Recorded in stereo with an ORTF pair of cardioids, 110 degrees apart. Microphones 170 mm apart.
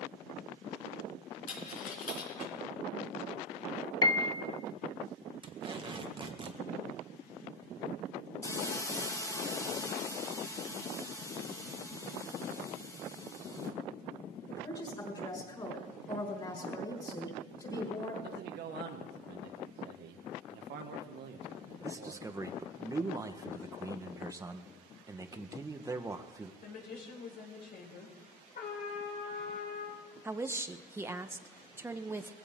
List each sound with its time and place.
1.5 s a dropped coin: 55° left, 4 m
4.0 s a piano: 20° left, 0.8 m
5.4 s tape being pulled: 30° right, 1.7 m
8.4 s a hiss: 20° left, 1.8 m
14.5 s a woman speaking: 25° left, 5.5 m
18.2 s a man speaking: 70° right, 1.8 m
21.8 s a man speaking: 20° right, 1.2 m
26.6 s a woman speaking: 60° left, 5 m
28.6 s a trumpet: 55° left, 4 m
30.2 s a woman speaking: 15° right, 0.9 m